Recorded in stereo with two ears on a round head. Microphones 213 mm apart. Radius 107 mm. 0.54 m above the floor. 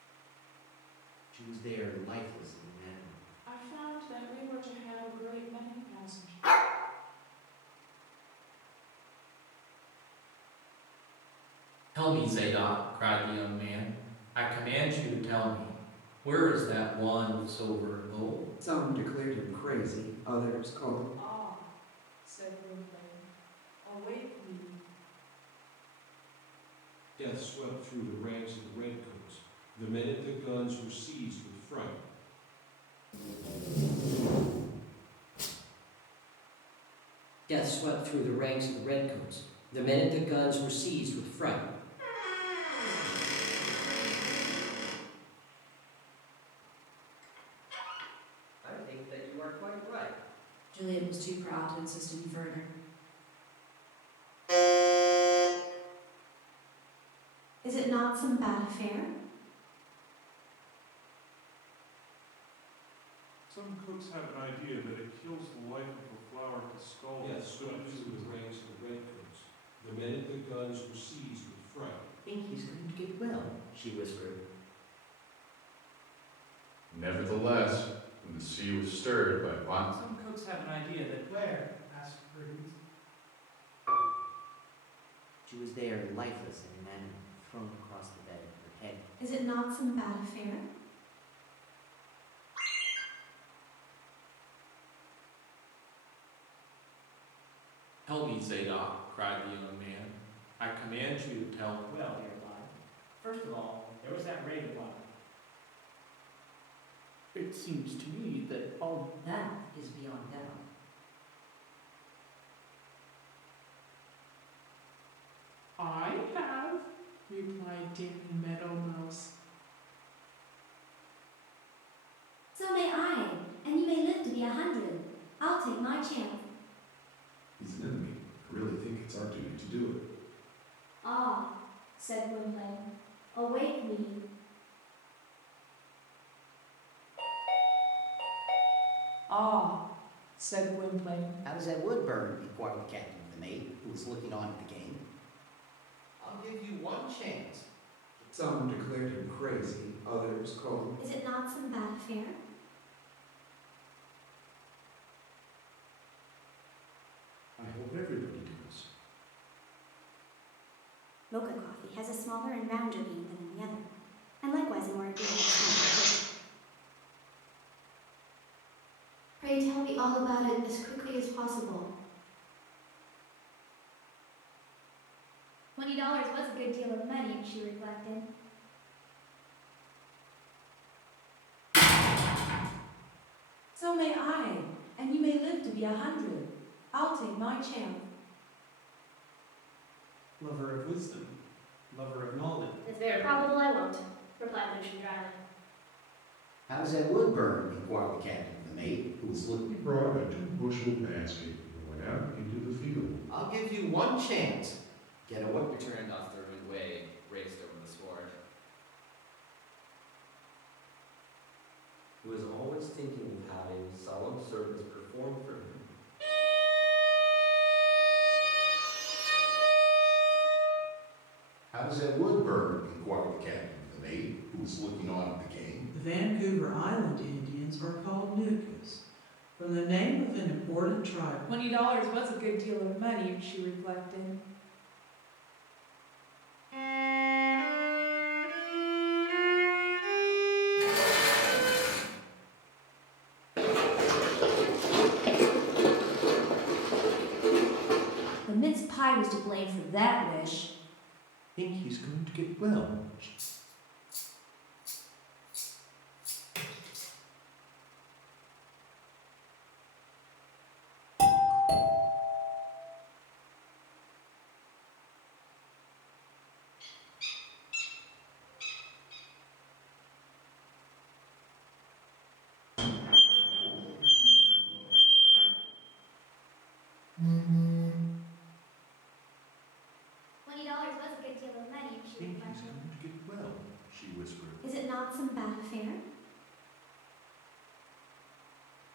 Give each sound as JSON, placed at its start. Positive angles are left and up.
{"t": 1.3, "sound": "a man speaking", "side_deg": 35, "distance_m": 1.5}
{"t": 3.5, "sound": "a woman speaking", "side_deg": -35, "distance_m": 1.3}
{"t": 6.4, "sound": "a dog barking", "side_deg": 60, "distance_m": 0.5}
{"t": 11.9, "sound": "a man speaking", "side_deg": -50, "distance_m": 1.5}
{"t": 18.6, "sound": "a woman speaking", "side_deg": 25, "distance_m": 0.9}
{"t": 21.1, "sound": "a woman speaking", "side_deg": 45, "distance_m": 1.5}
{"t": 27.2, "sound": "a man speaking", "side_deg": 25, "distance_m": 0.9}
{"t": 33.1, "sound": "tape being pulled", "side_deg": 35, "distance_m": 0.5}
{"t": 37.5, "sound": "a man speaking", "side_deg": 40, "distance_m": 0.8}
{"t": 42.0, "sound": "a squeak", "side_deg": 65, "distance_m": 1.0}
{"t": 48.6, "sound": "a woman speaking", "side_deg": -30, "distance_m": 1.8}
{"t": 50.7, "sound": "a woman speaking", "side_deg": 40, "distance_m": 2.0}
{"t": 54.5, "sound": "a buzzer", "side_deg": -5, "distance_m": 1.5}
{"t": 57.6, "sound": "a woman speaking", "side_deg": -15, "distance_m": 1.6}
{"t": 63.5, "sound": "a man speaking", "side_deg": 20, "distance_m": 0.8}
{"t": 67.2, "sound": "a man speaking", "side_deg": 25, "distance_m": 1.4}
{"t": 72.3, "sound": "a man speaking", "side_deg": 5, "distance_m": 1.0}
{"t": 76.9, "sound": "a man speaking", "side_deg": -15, "distance_m": 1.6}
{"t": 79.9, "sound": "a man speaking", "side_deg": -15, "distance_m": 1.0}
{"t": 81.3, "sound": "a man speaking", "side_deg": 50, "distance_m": 1.6}
{"t": 83.9, "sound": "a piano", "side_deg": -5, "distance_m": 1.5}
{"t": 85.5, "sound": "a man speaking", "side_deg": 10, "distance_m": 0.7}
{"t": 89.2, "sound": "a woman speaking", "side_deg": 40, "distance_m": 1.0}
{"t": 92.6, "sound": "a ringtone", "side_deg": -25, "distance_m": 1.1}
{"t": 98.1, "sound": "a man speaking", "side_deg": -35, "distance_m": 0.8}
{"t": 101.9, "sound": "a man speaking", "side_deg": -55, "distance_m": 2.0}
{"t": 107.3, "sound": "a man speaking", "side_deg": -20, "distance_m": 0.7}
{"t": 109.2, "sound": "a woman speaking", "side_deg": -15, "distance_m": 1.7}
{"t": 115.8, "sound": "a woman speaking", "side_deg": -25, "distance_m": 0.7}
{"t": 122.5, "sound": "a woman speaking", "side_deg": 30, "distance_m": 0.9}
{"t": 127.6, "sound": "a man speaking", "side_deg": 30, "distance_m": 1.7}
{"t": 131.0, "sound": "a woman speaking", "side_deg": 35, "distance_m": 1.1}
{"t": 137.2, "sound": "a chime", "side_deg": 20, "distance_m": 1.2}
{"t": 139.3, "sound": "a woman speaking", "side_deg": -10, "distance_m": 0.8}
{"t": 141.4, "sound": "a man speaking", "side_deg": -5, "distance_m": 0.8}
{"t": 146.2, "sound": "a man speaking", "side_deg": -30, "distance_m": 1.9}
{"t": 148.3, "sound": "a woman speaking", "side_deg": -45, "distance_m": 1.5}
{"t": 151.0, "sound": "a woman speaking", "side_deg": -60, "distance_m": 1.3}
{"t": 157.6, "sound": "a man speaking", "side_deg": -30, "distance_m": 0.8}
{"t": 161.3, "sound": "a woman speaking", "side_deg": 0, "distance_m": 0.8}
{"t": 165.2, "sound": "tearing paper", "side_deg": 55, "distance_m": 1.2}
{"t": 169.4, "sound": "a woman speaking", "side_deg": -15, "distance_m": 1.8}
{"t": 175.8, "sound": "a woman speaking", "side_deg": -30, "distance_m": 0.7}
{"t": 181.7, "sound": "a door slam", "side_deg": 55, "distance_m": 2.0}
{"t": 183.8, "sound": "a woman speaking", "side_deg": 15, "distance_m": 2.0}
{"t": 190.4, "sound": "a man speaking", "side_deg": -20, "distance_m": 0.9}
{"t": 192.8, "sound": "a woman speaking", "side_deg": -45, "distance_m": 1.7}
{"t": 196.7, "sound": "a man speaking", "side_deg": 25, "distance_m": 1.4}
{"t": 199.7, "sound": "a man speaking", "side_deg": -15, "distance_m": 2.0}
{"t": 203.3, "sound": "a man speaking", "side_deg": -45, "distance_m": 1.3}
{"t": 205.7, "sound": "a man speaking", "side_deg": 30, "distance_m": 1.1}
{"t": 212.2, "sound": "a man speaking", "side_deg": -55, "distance_m": 1.8}
{"t": 216.2, "sound": "a violin", "side_deg": -60, "distance_m": 0.8}
{"t": 221.7, "sound": "a man speaking", "side_deg": -10, "distance_m": 1.7}
{"t": 225.9, "sound": "a woman speaking", "side_deg": 45, "distance_m": 2.0}
{"t": 231.5, "sound": "a woman speaking", "side_deg": -25, "distance_m": 0.8}
{"t": 236.7, "sound": "a violin", "side_deg": -40, "distance_m": 0.6}
{"t": 240.8, "sound": "a sliding door", "side_deg": 60, "distance_m": 0.6}
{"t": 243.6, "sound": "running footsteps", "side_deg": -15, "distance_m": 1.8}
{"t": 248.5, "sound": "a woman speaking", "side_deg": 15, "distance_m": 0.6}
{"t": 251.6, "sound": "a man speaking", "side_deg": -20, "distance_m": 0.6}
{"t": 253.4, "sound": "a dropped coin", "side_deg": 50, "distance_m": 1.6}
{"t": 256.6, "sound": "a splash", "side_deg": -25, "distance_m": 1.1}
{"t": 261.2, "sound": "a doorbell", "side_deg": -30, "distance_m": 2.0}
{"t": 266.8, "sound": "a bird", "side_deg": 35, "distance_m": 1.6}
{"t": 272.8, "sound": "a fire alarm", "side_deg": -15, "distance_m": 1.7}
{"t": 277.2, "sound": "a phone buzzing", "side_deg": -15, "distance_m": 1.2}
{"t": 280.5, "sound": "a woman speaking", "side_deg": 10, "distance_m": 2.0}
{"t": 282.2, "sound": "a man speaking", "side_deg": -15, "distance_m": 0.9}
{"t": 284.6, "sound": "a woman speaking", "side_deg": 0, "distance_m": 0.7}